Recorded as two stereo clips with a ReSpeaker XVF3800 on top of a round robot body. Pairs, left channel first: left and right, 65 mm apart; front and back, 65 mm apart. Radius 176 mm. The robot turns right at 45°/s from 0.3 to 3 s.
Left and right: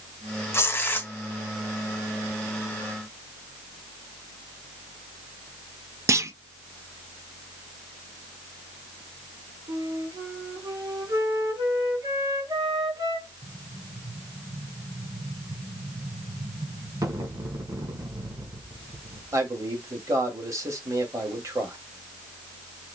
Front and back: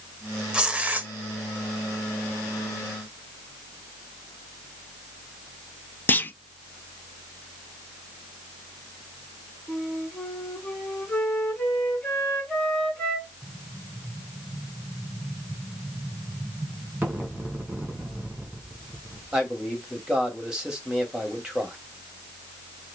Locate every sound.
0.5 s tearing paper: 110° left, 1.0 m; by 1.1 s 135° left, 1.0 m
6.1 s a clunk: 55° right, 0.6 m
9.7 s a flute: 75° right, 1.7 m
13.4 s an explosion: 115° right, 2 m
19.3 s a man speaking: 105° right, 2.5 m